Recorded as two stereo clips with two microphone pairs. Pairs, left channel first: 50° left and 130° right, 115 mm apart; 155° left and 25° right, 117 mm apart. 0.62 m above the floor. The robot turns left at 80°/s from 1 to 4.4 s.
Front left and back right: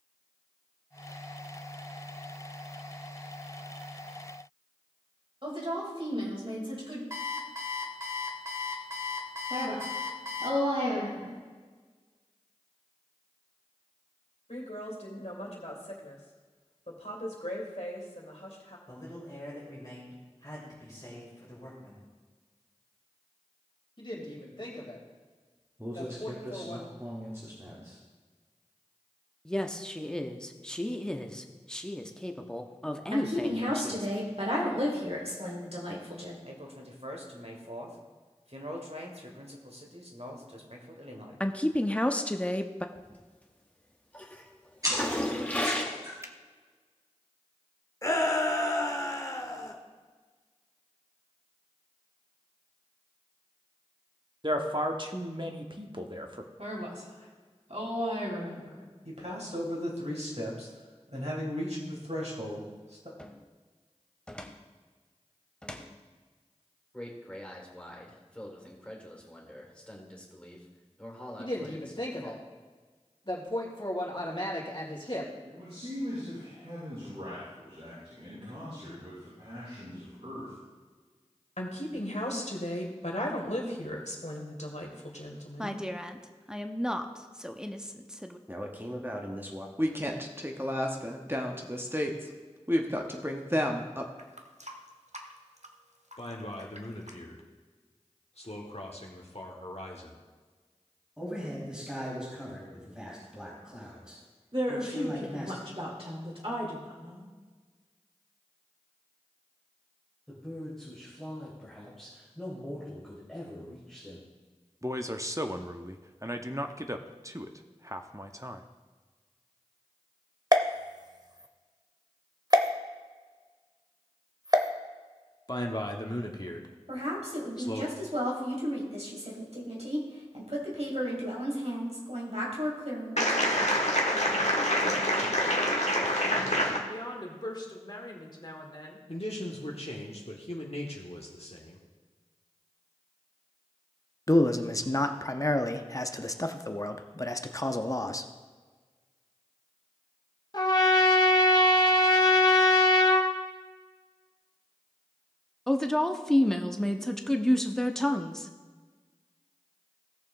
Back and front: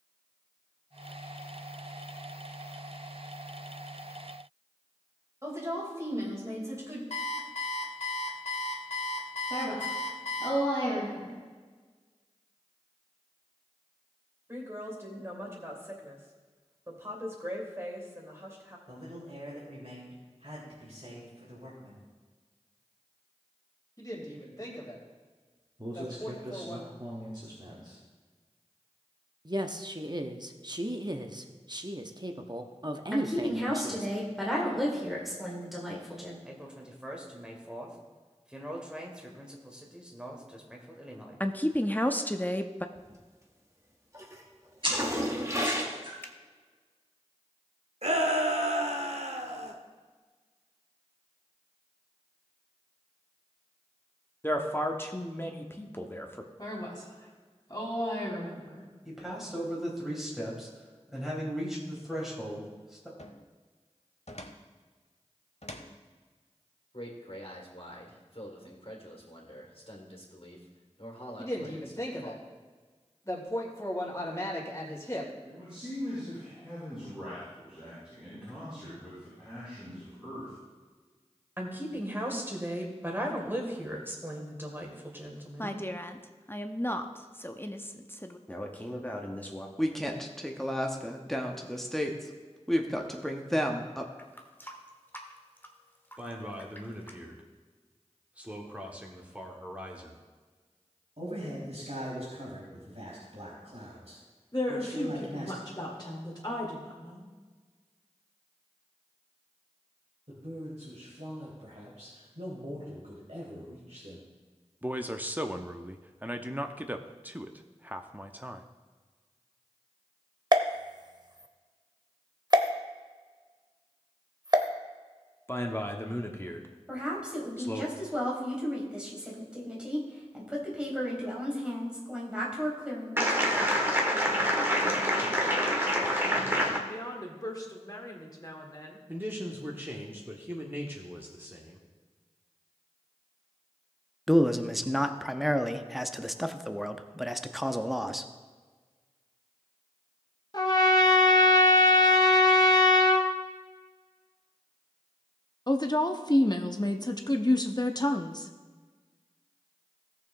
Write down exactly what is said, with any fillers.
Oh, the doll females made such good... Farewell. Oh, I remember. Three girls didn't know much about sickness, but Papa's grave face and the hushed ha- The little air that remained had to be saved for the workmen. He didn't even think of it. Moses kept us not long in suspense. Yes, she is. She is. She is capable of anything. I'm keeping house today, but I don't live here, exclaimed the delightful Jim. April twenty-first to May fourth. Funeral train through principal cities north to Springfield, Illinois. I'm keeping house today, but... There are far too many people there for... Where was I? Oh, I remember. He passed over the three steps, and having reached the threshold, stopped. Great gray eyes wide, filled with incredulous wonder, stunned disbelief, nor Holland... He didn't even think of it. The point four one automatic at his hip... It would seem as if heaven's wrath was acting in concert with the passions of earth. I'm keeping house today, but I don't live here, explained the delightful gentleman. My dear aunt, I am not so innocent, said... Now it came about in this walk. We can't take Alaska down to the States. We've got to bring them up. By and by, the moon appeared, slow crossing the far horizon. Overhead, the sky was covered with vast black clouds. There are few people much about town that I do not know. The birds which fly, perhaps, no mortal could ever reach them. Boys are so unruly, and I do not get up to it half my time. By and by, the moon appeared. Perhaps it would be Slow. just as well for you to read this, she said with dignity, and put the paper into Ellen's hands, going back to her clearing. Beyond a burst of merriment now and then. Conditions were changed, but human nature was the same. Dualism is not primarily as to the stuff of the world, but as to causal laws. Oh, the doll females made such good use of their tongues.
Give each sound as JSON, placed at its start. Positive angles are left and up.
{"t": 5.4, "sound": "a woman speaking", "azimuth_deg": -90, "distance_m": 3.5}
{"t": 7.1, "sound": "an alarm clock", "azimuth_deg": 170, "distance_m": 1.4}
{"t": 9.5, "sound": "a woman speaking", "azimuth_deg": -145, "distance_m": 3.5}
{"t": 14.5, "sound": "a woman speaking", "azimuth_deg": 40, "distance_m": 3.0}
{"t": 18.9, "sound": "a man speaking", "azimuth_deg": -5, "distance_m": 3.0}
{"t": 24.0, "sound": "a woman speaking", "azimuth_deg": 95, "distance_m": 3.0}
{"t": 25.8, "sound": "a man speaking", "azimuth_deg": -65, "distance_m": 1.5}
{"t": 29.4, "sound": "a woman speaking", "azimuth_deg": -30, "distance_m": 0.8}
{"t": 33.1, "sound": "a woman speaking", "azimuth_deg": -115, "distance_m": 2.5}
{"t": 36.4, "sound": "a man speaking", "azimuth_deg": -105, "distance_m": 1.9}
{"t": 41.4, "sound": "a woman speaking", "azimuth_deg": 115, "distance_m": 0.5}
{"t": 43.0, "sound": "a toilet flushing", "azimuth_deg": -10, "distance_m": 1.1}
{"t": 44.8, "sound": "a splash", "azimuth_deg": -70, "distance_m": 4.0}
{"t": 46.2, "sound": "a finger snap", "azimuth_deg": -160, "distance_m": 0.7}
{"t": 48.0, "sound": "a shout", "azimuth_deg": -10, "distance_m": 1.4}
{"t": 54.4, "sound": "a man speaking", "azimuth_deg": -145, "distance_m": 1.1}
{"t": 56.6, "sound": "a woman speaking", "azimuth_deg": -145, "distance_m": 3.5}
{"t": 59.0, "sound": "a man speaking", "azimuth_deg": -110, "distance_m": 3.0}
{"t": 63.2, "sound": "a cupboard door", "azimuth_deg": 135, "distance_m": 0.9}
{"t": 66.9, "sound": "a man speaking", "azimuth_deg": 130, "distance_m": 2.5}
{"t": 71.4, "sound": "a woman speaking", "azimuth_deg": 95, "distance_m": 2.5}
{"t": 75.5, "sound": "a man speaking", "azimuth_deg": -105, "distance_m": 5.0}
{"t": 81.6, "sound": "a woman speaking", "azimuth_deg": 45, "distance_m": 2.0}
{"t": 85.6, "sound": "a woman speaking", "azimuth_deg": 165, "distance_m": 0.6}
{"t": 88.5, "sound": "a man speaking", "azimuth_deg": -160, "distance_m": 1.2}
{"t": 89.8, "sound": "a woman speaking", "azimuth_deg": -125, "distance_m": 0.9}
{"t": 94.2, "sound": "a running tap", "azimuth_deg": -135, "distance_m": 0.9}
{"t": 96.2, "sound": "a man speaking", "azimuth_deg": 50, "distance_m": 1.5}
{"t": 101.2, "sound": "a man speaking", "azimuth_deg": -45, "distance_m": 4.5}
{"t": 104.5, "sound": "a woman speaking", "azimuth_deg": -160, "distance_m": 1.8}
{"t": 110.3, "sound": "a man speaking", "azimuth_deg": -35, "distance_m": 2.0}
{"t": 114.8, "sound": "a man speaking", "azimuth_deg": -90, "distance_m": 0.6}
{"t": 120.5, "sound": "a pop", "azimuth_deg": -75, "distance_m": 0.6}
{"t": 125.5, "sound": "a man speaking", "azimuth_deg": 95, "distance_m": 1.2}
{"t": 126.9, "sound": "a woman speaking", "azimuth_deg": -105, "distance_m": 3.0}
{"t": 133.2, "sound": "a clap", "azimuth_deg": 45, "distance_m": 1.3}
{"t": 136.9, "sound": "a woman speaking", "azimuth_deg": 100, "distance_m": 1.6}
{"t": 139.1, "sound": "a man speaking", "azimuth_deg": 45, "distance_m": 1.2}
{"t": 144.3, "sound": "a man speaking", "azimuth_deg": 65, "distance_m": 0.6}
{"t": 150.5, "sound": "a trumpet", "azimuth_deg": 105, "distance_m": 0.9}
{"t": 155.7, "sound": "a woman speaking", "azimuth_deg": 140, "distance_m": 0.7}